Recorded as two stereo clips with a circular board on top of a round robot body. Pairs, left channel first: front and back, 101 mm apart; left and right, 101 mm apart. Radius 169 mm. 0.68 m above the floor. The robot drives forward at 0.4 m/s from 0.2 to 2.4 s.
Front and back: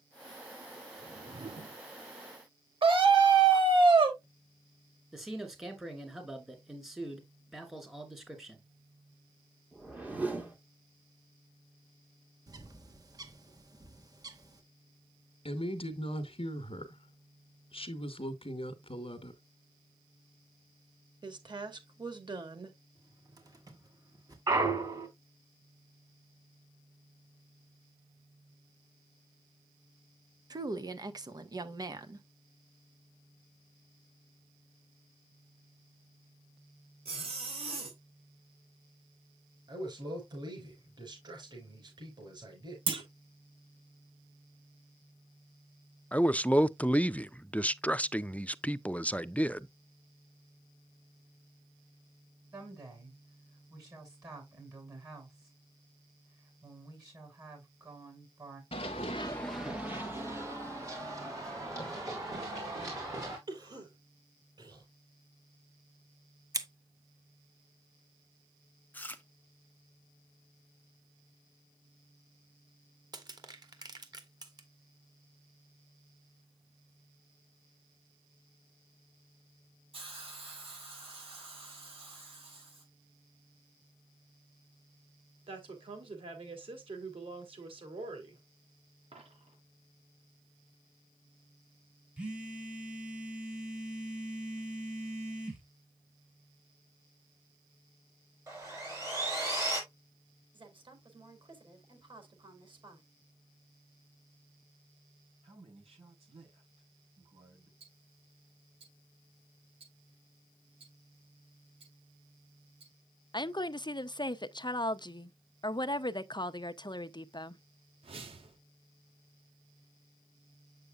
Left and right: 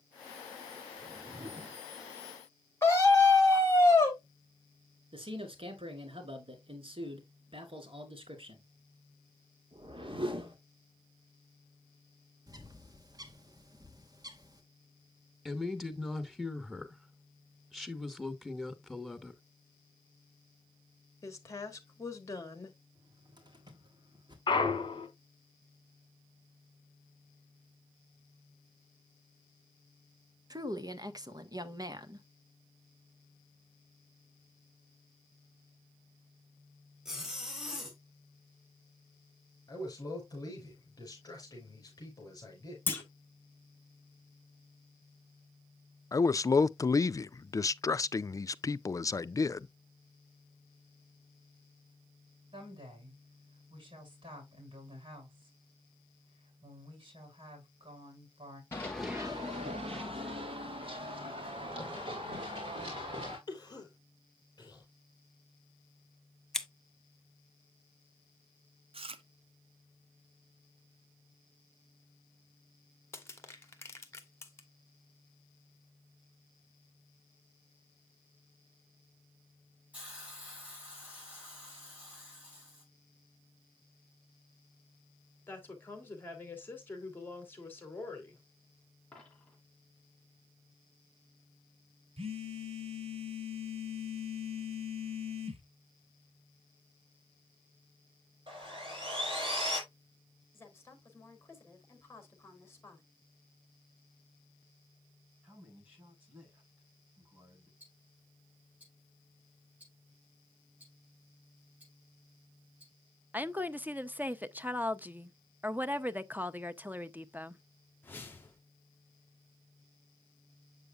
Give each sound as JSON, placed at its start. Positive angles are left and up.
{"t": 1.0, "sound": "a whoosh", "azimuth_deg": -135, "distance_m": 0.6}
{"t": 2.8, "sound": "a scream", "azimuth_deg": 155, "distance_m": 4.0}
{"t": 5.1, "sound": "a man speaking", "azimuth_deg": -100, "distance_m": 3.0}
{"t": 9.7, "sound": "a whoosh", "azimuth_deg": -105, "distance_m": 2.0}
{"t": 12.5, "sound": "a bird", "azimuth_deg": -135, "distance_m": 1.7}
{"t": 15.4, "sound": "a woman speaking", "azimuth_deg": 0, "distance_m": 1.2}
{"t": 21.2, "sound": "a woman speaking", "azimuth_deg": 145, "distance_m": 2.0}
{"t": 22.9, "sound": "a cupboard door", "azimuth_deg": -130, "distance_m": 2.5}
{"t": 24.5, "sound": "a clunk", "azimuth_deg": 130, "distance_m": 1.9}
{"t": 30.5, "sound": "a woman speaking", "azimuth_deg": -135, "distance_m": 1.4}
{"t": 37.0, "sound": "a zipper", "azimuth_deg": -175, "distance_m": 3.5}
{"t": 39.7, "sound": "a man speaking", "azimuth_deg": 140, "distance_m": 4.5}
{"t": 42.9, "sound": "a clunk", "azimuth_deg": 160, "distance_m": 1.9}
{"t": 46.1, "sound": "a man speaking", "azimuth_deg": 65, "distance_m": 0.6}
{"t": 52.5, "sound": "a woman speaking", "azimuth_deg": -125, "distance_m": 7.0}
{"t": 58.7, "sound": "running footsteps", "azimuth_deg": 25, "distance_m": 0.9}
{"t": 63.5, "sound": "a cough", "azimuth_deg": 135, "distance_m": 4.0}
{"t": 66.5, "sound": "scissors", "azimuth_deg": 170, "distance_m": 1.2}
{"t": 68.9, "sound": "chewing", "azimuth_deg": -70, "distance_m": 0.7}
{"t": 73.1, "sound": "crushing", "azimuth_deg": 145, "distance_m": 1.7}
{"t": 79.9, "sound": "a hiss", "azimuth_deg": -165, "distance_m": 6.5}
{"t": 85.5, "sound": "a woman speaking", "azimuth_deg": 160, "distance_m": 3.0}
{"t": 89.1, "sound": "a dropped coin", "azimuth_deg": 170, "distance_m": 2.5}
{"t": 92.2, "sound": "a phone buzzing", "azimuth_deg": -100, "distance_m": 1.5}
{"t": 98.5, "sound": "sawing", "azimuth_deg": -125, "distance_m": 6.5}
{"t": 100.5, "sound": "a woman speaking", "azimuth_deg": 155, "distance_m": 3.5}
{"t": 105.4, "sound": "a man speaking", "azimuth_deg": -165, "distance_m": 7.5}
{"t": 107.8, "sound": "ticking", "azimuth_deg": -165, "distance_m": 7.0}
{"t": 113.3, "sound": "a woman speaking", "azimuth_deg": -20, "distance_m": 0.7}
{"t": 118.0, "sound": "a whoosh", "azimuth_deg": 160, "distance_m": 1.5}